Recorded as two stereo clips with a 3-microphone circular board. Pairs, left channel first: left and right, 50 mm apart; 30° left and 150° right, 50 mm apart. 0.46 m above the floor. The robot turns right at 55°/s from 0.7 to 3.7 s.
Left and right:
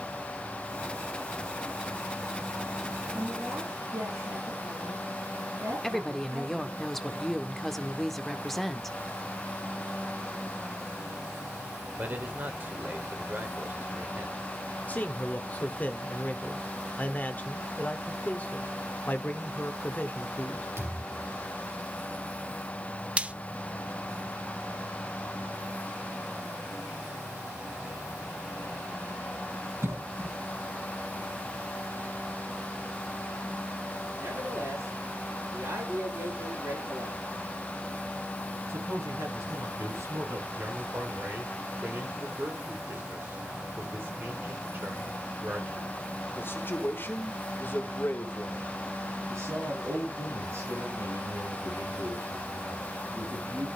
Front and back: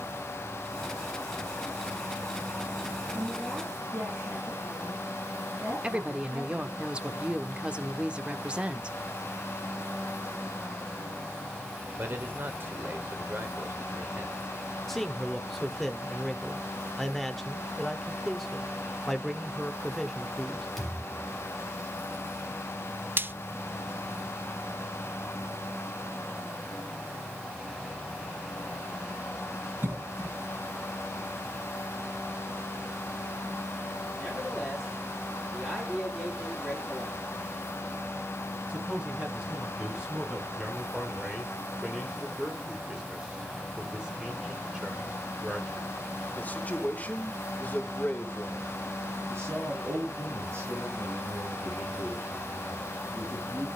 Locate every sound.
3.1 s a woman speaking: 140° right, 5.5 m; by 6.8 s 110° right, 5.5 m
5.8 s a woman speaking: 170° left, 0.9 m
12.0 s a man speaking: 130° right, 1.7 m
14.9 s a man speaking: 115° left, 1.4 m
20.8 s a thud: 55° right, 4.5 m
23.2 s frying: 145° right, 0.6 m
29.8 s a cough: 110° right, 3.5 m
34.2 s a man speaking: 75° right, 6 m
38.7 s a man speaking: 85° right, 6 m
40.6 s a man speaking: 80° right, 1.8 m
46.4 s a man speaking: 75° left, 1.7 m
49.3 s a man speaking: 115° right, 6.5 m